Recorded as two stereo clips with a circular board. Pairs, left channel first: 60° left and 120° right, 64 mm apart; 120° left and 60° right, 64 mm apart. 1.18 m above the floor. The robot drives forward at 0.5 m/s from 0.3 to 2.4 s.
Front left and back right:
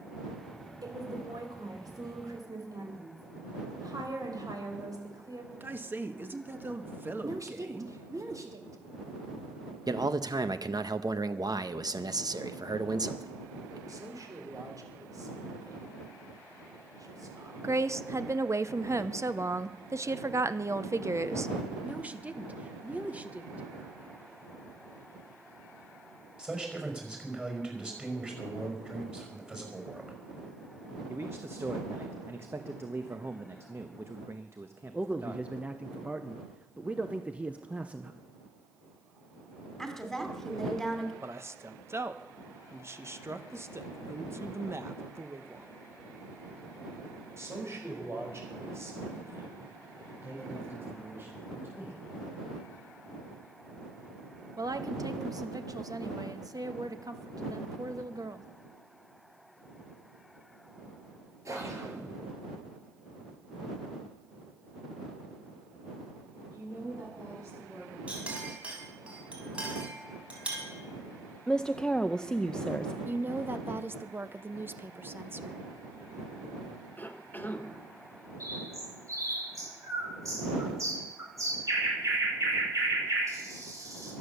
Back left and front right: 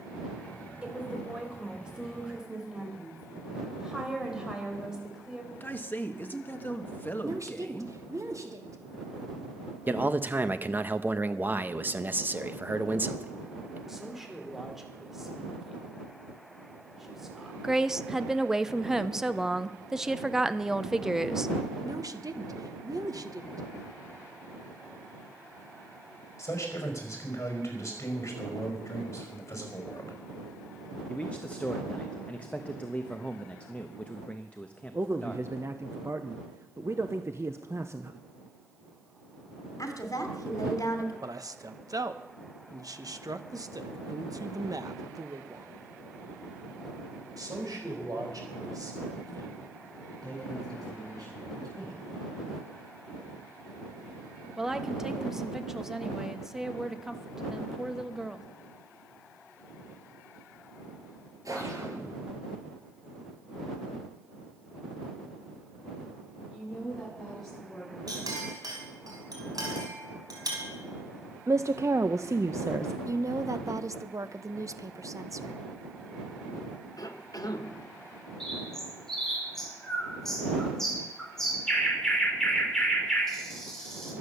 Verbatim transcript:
It was the boy choir singing Christmas anthems. Higher and higher rose the clear... I say, isn't that old fellow gay? No, she didn't. Really, she didn't. Yet all the time I could not help wondering why it was so necessary for her to win something. Grace had been away from home so long that she had forgotten the old Figaros. No, she didn't. Really, she didn't. Such differences compel you to distinguish the world of dreams from the physical world. He reached the store at night and expected to leave for home the next noon, which would bring him to his camp. Ogilvy has been acting for Barton, but we don't think that he is class enough. After that, he lay down and... But I stepped out, and she struck the stick into the mat of the wigwam. Sociological Well, I can take them some victuals anyway and say a word of comfort to that poor little girl. You know that that is the word. Mister Carroll will see you, sirs. You know that that is the work of the newspaper censor.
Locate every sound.
0.8 s a woman speaking: 130° right, 4 m; by 5.4 s 140° right, 4.5 m
5.5 s a man speaking: straight behind, 1.4 m
7.2 s a woman speaking: 90° right, 2.5 m
9.9 s a man speaking: 120° right, 1.0 m
13.9 s a man speaking: 145° right, 3.5 m
17.6 s a woman speaking: 140° right, 0.7 m
21.8 s a woman speaking: 55° right, 1.0 m
26.4 s a man speaking: 160° left, 5.5 m
31.1 s a man speaking: 170° right, 0.9 m
34.9 s a man speaking: 60° right, 0.8 m
39.8 s a woman speaking: 145° left, 3 m
41.2 s a man speaking: 75° right, 1.0 m
47.4 s a man speaking: 75° right, 5 m
50.2 s a man speaking: 65° right, 8 m
54.6 s a woman speaking: 140° right, 1.1 m
61.5 s a whoosh: 85° right, 4 m
66.5 s a woman speaking: 150° right, 7 m
68.1 s a clink: 50° right, 4.5 m
71.5 s a woman speaking: 20° right, 0.5 m
73.0 s a woman speaking: 70° right, 0.8 m
77.0 s a cough: 120° left, 1.5 m
78.4 s a bird: 155° right, 4 m